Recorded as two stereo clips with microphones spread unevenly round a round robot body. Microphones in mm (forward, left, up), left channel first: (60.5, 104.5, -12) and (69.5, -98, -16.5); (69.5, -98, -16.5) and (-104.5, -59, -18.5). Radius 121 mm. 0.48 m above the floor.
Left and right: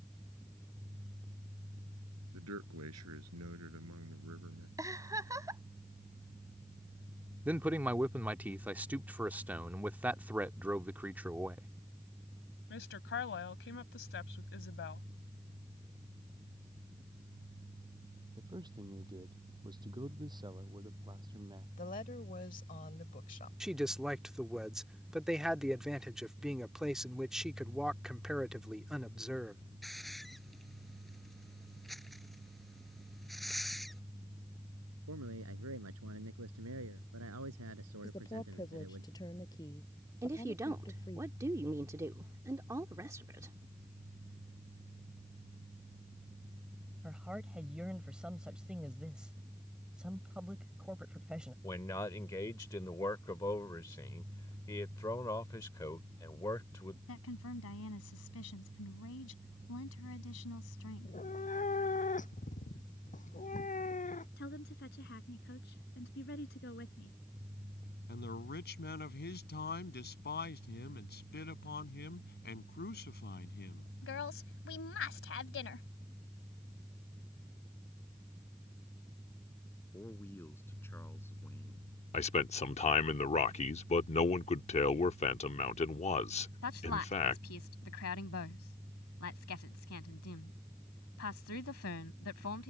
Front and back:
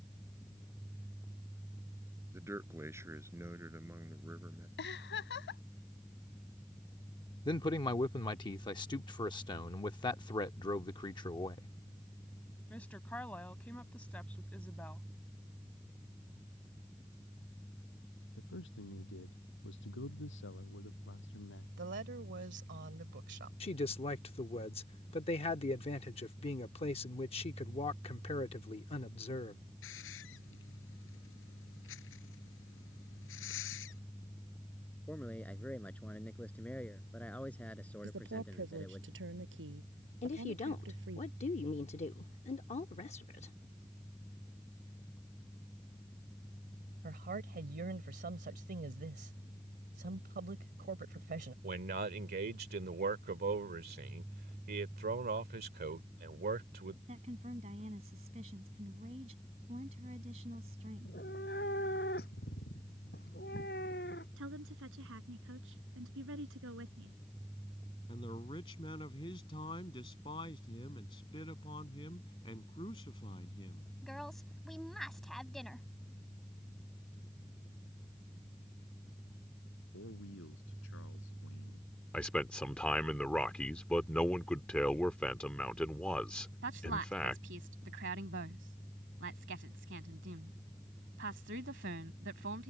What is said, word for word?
The dirt glacier is noted among the rivermen. Then, putting my whip in my teeth, I stooped for a stone, and with that threat drove the creature away. Mister Carlyle came up the steps with Isabel. The first thing we did was to go to the cellar where the plaster met. The letter was on the bookshelf. She disliked the woods, but they had the advantage of being a place in which she could walk comparatively unobserved. Formerly, I very much wanted Nicholas to marry her, but I always had a sort of presentiment that it would... to turn the key. And if you don't, what do you mean to do? And all the rest of it. Her heart had yearned for some such thing as this. Some public corporate profession. When not engaged in the work of overseeing, he had thrown off his coat and worked with... That confirmed Diana's suspicions, and rage lent her additional strength. Tell them to fetch a hackney coach and to be ready to go with me. And the rich men of his time despised him and spit upon him and crucified him. Girls, we must have dinner. Four wheels to Charles Wayne. I spent some time in the Rockies, but no one could tell where Phantom Mountain was. Such in light fact, has pierced the crowding boughs, light scattered scant and dim, passed through the fern that formed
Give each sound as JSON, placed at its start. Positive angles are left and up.
{"t": 2.3, "sound": "a man speaking", "azimuth_deg": -120}
{"t": 4.8, "sound": "a giggle", "azimuth_deg": -15}
{"t": 7.5, "sound": "a man speaking", "azimuth_deg": -20}
{"t": 12.7, "sound": "a woman speaking", "azimuth_deg": 70}
{"t": 18.4, "sound": "a man speaking", "azimuth_deg": -20}
{"t": 21.8, "sound": "a woman speaking", "azimuth_deg": 150}
{"t": 23.6, "sound": "a man speaking", "azimuth_deg": -5}
{"t": 29.8, "sound": "a hiss", "azimuth_deg": 5}
{"t": 35.1, "sound": "a man speaking", "azimuth_deg": -95}
{"t": 38.0, "sound": "a woman speaking", "azimuth_deg": 170}
{"t": 40.2, "sound": "a woman speaking", "azimuth_deg": -25}
{"t": 47.0, "sound": "a man speaking", "azimuth_deg": -175}
{"t": 51.6, "sound": "a man speaking", "azimuth_deg": 165}
{"t": 57.1, "sound": "a woman speaking", "azimuth_deg": 105}
{"t": 61.0, "sound": "a cat meowing", "azimuth_deg": 40}
{"t": 64.4, "sound": "a woman speaking", "azimuth_deg": 145}
{"t": 68.1, "sound": "a man speaking", "azimuth_deg": 60}
{"t": 74.0, "sound": "a woman speaking", "azimuth_deg": 75}
{"t": 79.9, "sound": "a man speaking", "azimuth_deg": 15}
{"t": 82.1, "sound": "a man speaking", "azimuth_deg": 70}
{"t": 86.6, "sound": "a woman speaking", "azimuth_deg": 125}